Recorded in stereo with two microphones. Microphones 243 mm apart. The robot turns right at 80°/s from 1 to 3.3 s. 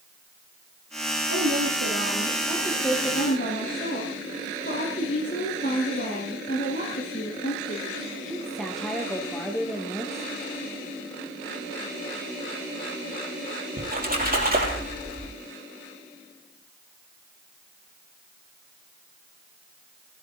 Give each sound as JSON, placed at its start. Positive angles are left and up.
{"t": 1.3, "sound": "a woman speaking", "azimuth_deg": -115, "distance_m": 4.0}
{"t": 8.3, "sound": "a woman speaking", "side_deg": 0, "distance_m": 3.0}
{"t": 13.8, "sound": "a splash", "side_deg": -35, "distance_m": 4.5}